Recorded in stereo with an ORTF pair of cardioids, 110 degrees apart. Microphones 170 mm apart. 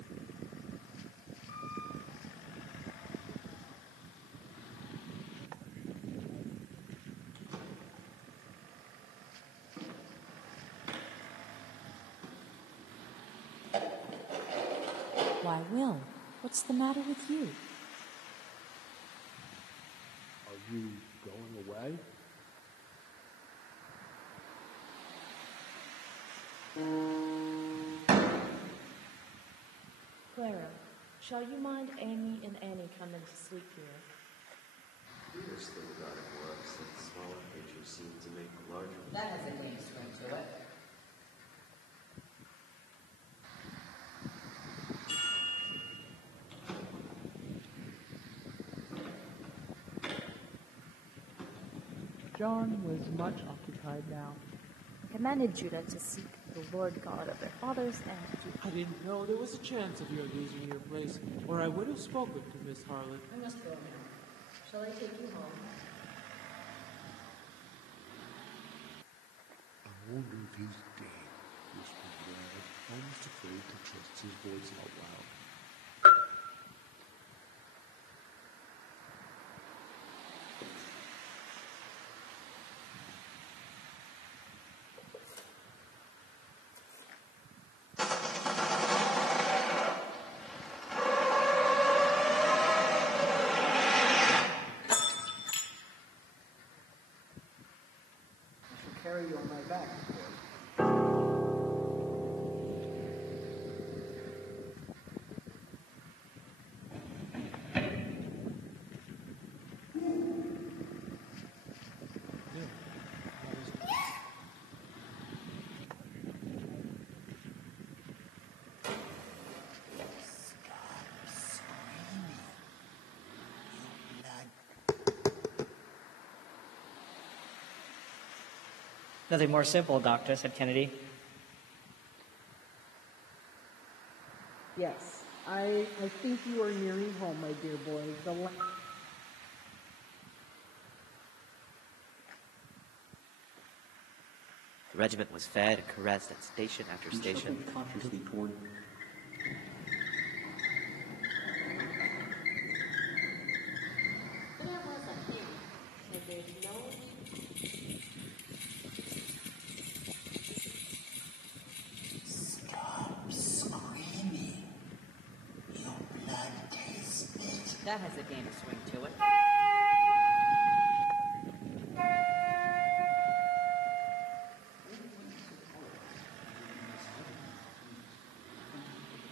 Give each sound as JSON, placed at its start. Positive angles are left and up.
{"t": 1.5, "sound": "a squeak", "azimuth_deg": 40, "distance_m": 7.0}
{"t": 7.3, "sound": "a drawer", "azimuth_deg": -25, "distance_m": 5.5}
{"t": 13.6, "sound": "dishes clattering", "azimuth_deg": -45, "distance_m": 7.0}
{"t": 15.4, "sound": "a woman speaking", "azimuth_deg": -25, "distance_m": 0.9}
{"t": 20.5, "sound": "a man speaking", "azimuth_deg": 10, "distance_m": 0.9}
{"t": 26.8, "sound": "a guitar", "azimuth_deg": 50, "distance_m": 10.0}
{"t": 28.1, "sound": "a door slam", "azimuth_deg": -40, "distance_m": 7.0}
{"t": 30.3, "sound": "a woman speaking", "azimuth_deg": -40, "distance_m": 1.7}
{"t": 35.1, "sound": "a man speaking", "azimuth_deg": 5, "distance_m": 6.0}
{"t": 39.1, "sound": "a woman speaking", "azimuth_deg": 25, "distance_m": 9.5}
{"t": 45.1, "sound": "a chime", "azimuth_deg": 35, "distance_m": 7.0}
{"t": 46.5, "sound": "a drawer", "azimuth_deg": -5, "distance_m": 7.5}
{"t": 52.4, "sound": "a woman speaking", "azimuth_deg": -10, "distance_m": 0.8}
{"t": 55.0, "sound": "a woman speaking", "azimuth_deg": -15, "distance_m": 0.6}
{"t": 58.6, "sound": "a woman speaking", "azimuth_deg": -35, "distance_m": 1.5}
{"t": 63.3, "sound": "a woman speaking", "azimuth_deg": -60, "distance_m": 8.0}
{"t": 69.8, "sound": "a man speaking", "azimuth_deg": -70, "distance_m": 1.2}
{"t": 76.0, "sound": "a bell", "azimuth_deg": 55, "distance_m": 0.8}
{"t": 80.6, "sound": "writing", "azimuth_deg": 40, "distance_m": 4.5}
{"t": 85.0, "sound": "keys jangling", "azimuth_deg": 20, "distance_m": 4.0}
{"t": 88.0, "sound": "sawing", "azimuth_deg": 5, "distance_m": 4.0}
{"t": 94.8, "sound": "a bell", "azimuth_deg": 30, "distance_m": 2.0}
{"t": 98.7, "sound": "a man speaking", "azimuth_deg": -15, "distance_m": 3.5}
{"t": 100.8, "sound": "a piano", "azimuth_deg": 0, "distance_m": 0.8}
{"t": 106.9, "sound": "a drawer", "azimuth_deg": -5, "distance_m": 6.5}
{"t": 109.9, "sound": "a shout", "azimuth_deg": 65, "distance_m": 3.0}
{"t": 112.5, "sound": "a man speaking", "azimuth_deg": -30, "distance_m": 1.5}
{"t": 113.8, "sound": "a gasp", "azimuth_deg": 60, "distance_m": 2.0}
{"t": 118.8, "sound": "a drawer", "azimuth_deg": -60, "distance_m": 4.5}
{"t": 120.2, "sound": "whispering", "azimuth_deg": -70, "distance_m": 0.8}
{"t": 124.8, "sound": "tapping", "azimuth_deg": 20, "distance_m": 0.7}
{"t": 129.3, "sound": "a man speaking", "azimuth_deg": -50, "distance_m": 1.1}
{"t": 134.8, "sound": "a woman speaking", "azimuth_deg": 15, "distance_m": 0.9}
{"t": 138.6, "sound": "a bell", "azimuth_deg": -20, "distance_m": 5.0}
{"t": 144.9, "sound": "a man speaking", "azimuth_deg": -70, "distance_m": 0.5}
{"t": 147.1, "sound": "a man speaking", "azimuth_deg": -40, "distance_m": 3.0}
{"t": 148.7, "sound": "a squeak", "azimuth_deg": 60, "distance_m": 3.5}
{"t": 154.6, "sound": "a woman speaking", "azimuth_deg": 25, "distance_m": 5.0}
{"t": 156.1, "sound": "keys jangling", "azimuth_deg": 65, "distance_m": 4.5}
{"t": 162.2, "sound": "whispering", "azimuth_deg": 30, "distance_m": 4.5}
{"t": 167.8, "sound": "a woman speaking", "azimuth_deg": 0, "distance_m": 2.5}
{"t": 169.2, "sound": "a flute", "azimuth_deg": -10, "distance_m": 0.9}
{"t": 172.0, "sound": "a flute", "azimuth_deg": -60, "distance_m": 0.7}
{"t": 174.8, "sound": "a man speaking", "azimuth_deg": 35, "distance_m": 4.5}